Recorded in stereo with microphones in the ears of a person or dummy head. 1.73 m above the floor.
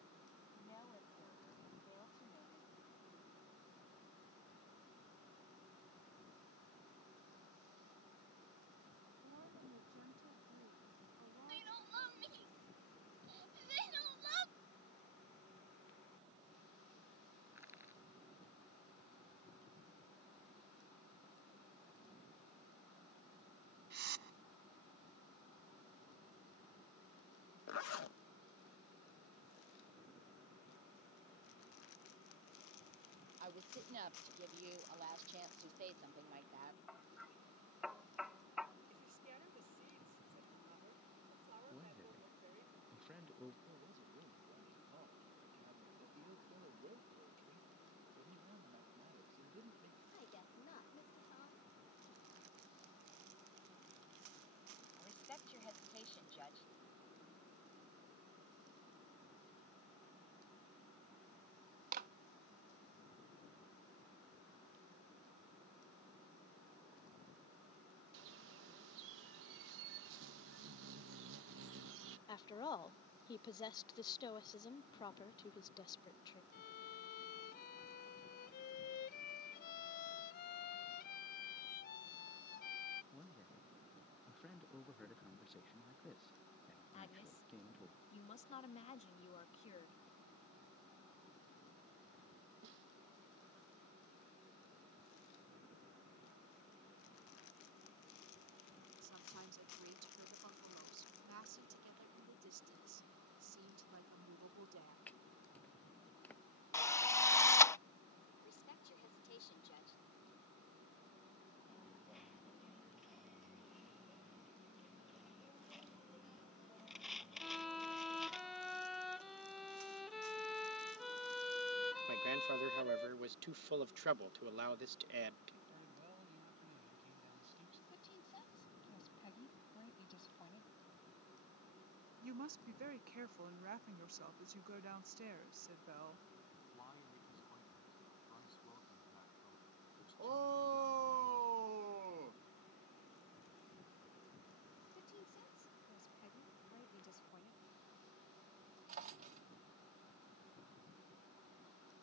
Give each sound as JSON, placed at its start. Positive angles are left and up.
{"t": 0.6, "sound": "a woman speaking", "side_deg": 15}
{"t": 9.2, "sound": "a woman speaking", "side_deg": -65}
{"t": 11.5, "sound": "crying", "side_deg": -45}
{"t": 17.5, "sound": "crushing", "side_deg": -20}
{"t": 23.9, "sound": "a whoosh", "side_deg": -60}
{"t": 27.7, "sound": "a zipper", "side_deg": 80}
{"t": 33.4, "sound": "a woman speaking", "side_deg": -35}
{"t": 36.9, "sound": "hammering", "side_deg": 0}
{"t": 38.9, "sound": "a woman speaking", "side_deg": -45}
{"t": 41.7, "sound": "a man speaking", "side_deg": 0}
{"t": 43.7, "sound": "a man speaking", "side_deg": -35}
{"t": 50.1, "sound": "a woman speaking", "side_deg": 40}
{"t": 55.0, "sound": "a woman speaking", "side_deg": 0}
{"t": 61.9, "sound": "a clap", "side_deg": -40}
{"t": 68.1, "sound": "a bird", "side_deg": -65}
{"t": 72.3, "sound": "a woman speaking", "side_deg": 30}
{"t": 76.5, "sound": "a violin", "side_deg": 55}
{"t": 83.1, "sound": "a man speaking", "side_deg": -5}
{"t": 86.9, "sound": "a woman speaking", "side_deg": 30}
{"t": 92.6, "sound": "a snare drum", "side_deg": -65}
{"t": 99.0, "sound": "a woman speaking", "side_deg": -80}
{"t": 105.1, "sound": "chopping", "side_deg": 5}
{"t": 106.7, "sound": "a drill", "side_deg": 10}
{"t": 108.4, "sound": "a woman speaking", "side_deg": 65}
{"t": 111.7, "sound": "a dropped coin", "side_deg": -5}
{"t": 117.4, "sound": "a violin", "side_deg": 5}
{"t": 122.1, "sound": "a man speaking", "side_deg": -55}
{"t": 125.7, "sound": "a man speaking", "side_deg": -30}
{"t": 127.9, "sound": "a woman speaking", "side_deg": 30}
{"t": 132.2, "sound": "a woman speaking", "side_deg": -50}
{"t": 136.5, "sound": "a man speaking", "side_deg": 20}
{"t": 140.2, "sound": "a shout", "side_deg": -55}
{"t": 144.9, "sound": "a woman speaking", "side_deg": 40}
{"t": 148.9, "sound": "a drawer", "side_deg": -35}